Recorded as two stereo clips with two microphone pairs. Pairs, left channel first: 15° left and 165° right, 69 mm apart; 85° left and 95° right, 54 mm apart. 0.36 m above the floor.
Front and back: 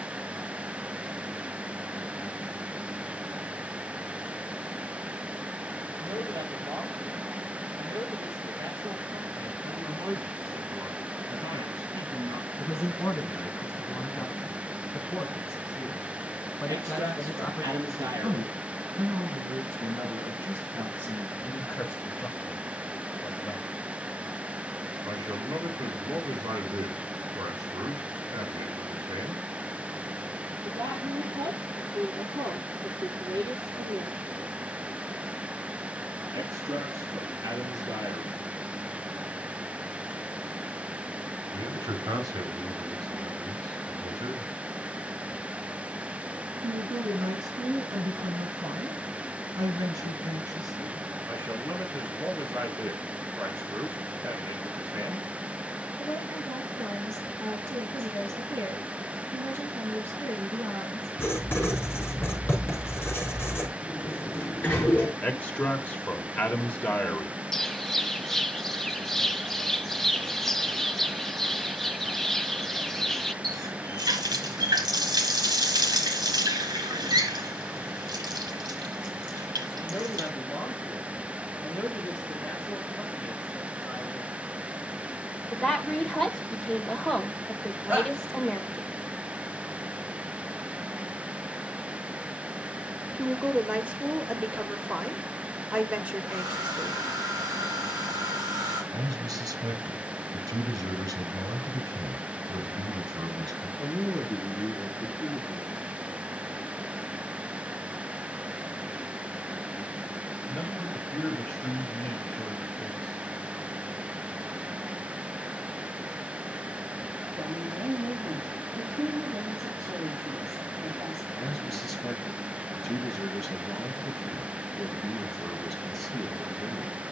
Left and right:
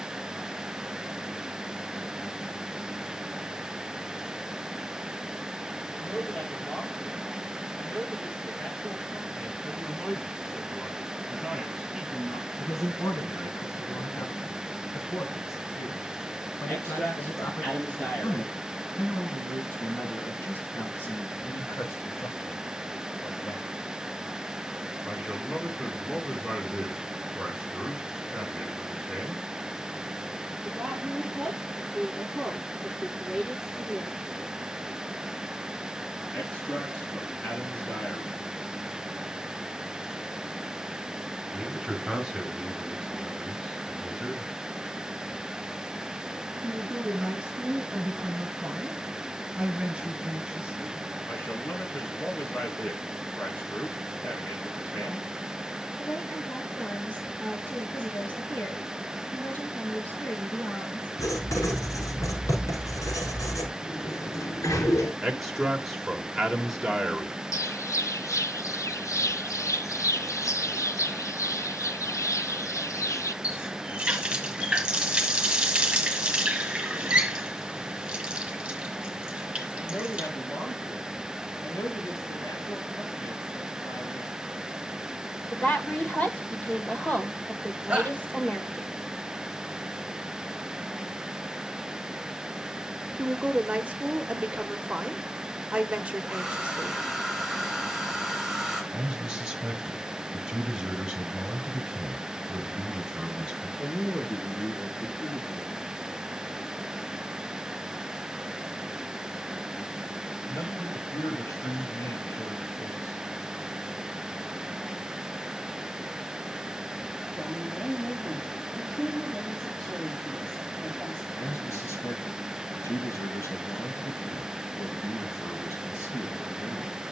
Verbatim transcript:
doesn't organize because they don't have the cortex here. But it's not it's operating inside. No, no one agrees to another at this point saying that's the suffering. Like the love is love is how it is. Pranksters, happening with the same. The God who helps you at home is the greatest humanity. Extract from Adam's Diary. The amateur concept movement is weapons, adventure. You will go to night school and become a fine? I ventured anxiously. I shall love it as long as I live, pranksters, tapping it with his hand. Today I had plans uh, to Inquisitor's affairs. He has intended to raid the arms. Extracts from Adam's Diary. I know what I belong for. I know that it's the natural covenants that tie us. The Bat Reed Hut became the home of the greatest ah. American. You will go to night school and become refined? I ventured anxiously. As we suspected, the two deserters had gone to the camp where the beaver fur was kept. A war will be of the Inquisitor. Nothing but the fear of a strange man filling your face. Johnny Ray Hunter became the rose of charities and has. As we suspected, the two deserters had gone to the camp where the beaver fur was concealed and hidden.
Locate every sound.
5.9 s a man speaking: 155° left, 8 m
9.6 s a man speaking: straight behind, 7 m
12.6 s a man speaking: 70° left, 3 m
16.7 s a man speaking: 145° left, 6.5 m
18.2 s a man speaking: 135° left, 4 m
21.5 s a man speaking: 65° left, 1.5 m
25.0 s a man speaking: 165° left, 4 m
30.6 s a woman speaking: 175° right, 7.5 m
36.3 s a man speaking: 150° left, 5.5 m
41.5 s a man speaking: straight behind, 4.5 m
46.6 s a woman speaking: 165° right, 3.5 m
51.3 s a man speaking: 140° left, 3.5 m
56.0 s a woman speaking: 140° left, 5 m
61.2 s writing: 75° left, 5 m
63.8 s a sliding door: 80° left, 2.5 m
65.2 s a man speaking: 20° right, 1.4 m
67.5 s a bird: 100° left, 0.5 m
73.4 s a running tap: 170° right, 2.5 m
79.8 s a man speaking: 110° left, 5 m
85.5 s a woman speaking: 90° left, 1.5 m
87.9 s a shout: 130° right, 1.7 m
93.2 s a woman speaking: 120° right, 1.0 m
96.3 s a hair dryer: straight behind, 7.5 m
98.9 s a man speaking: 170° right, 2.5 m
103.8 s a man speaking: 125° left, 4 m
110.5 s a man speaking: 85° left, 2.5 m
117.3 s a woman speaking: 160° left, 3 m
121.4 s a man speaking: 100° left, 3 m